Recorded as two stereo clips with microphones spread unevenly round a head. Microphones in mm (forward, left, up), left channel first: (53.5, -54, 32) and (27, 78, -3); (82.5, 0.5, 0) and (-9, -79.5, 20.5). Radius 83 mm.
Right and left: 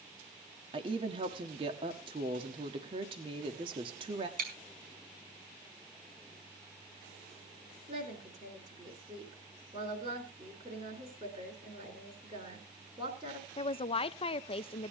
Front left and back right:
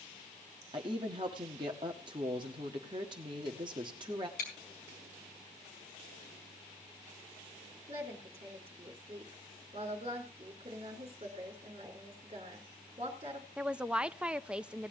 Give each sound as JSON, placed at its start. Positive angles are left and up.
{"t": 0.7, "sound": "a woman speaking", "azimuth_deg": 155, "distance_m": 1.4}
{"t": 4.4, "sound": "chewing", "azimuth_deg": 85, "distance_m": 5.0}
{"t": 7.9, "sound": "a woman speaking", "azimuth_deg": 160, "distance_m": 4.0}
{"t": 13.6, "sound": "a woman speaking", "azimuth_deg": -50, "distance_m": 0.5}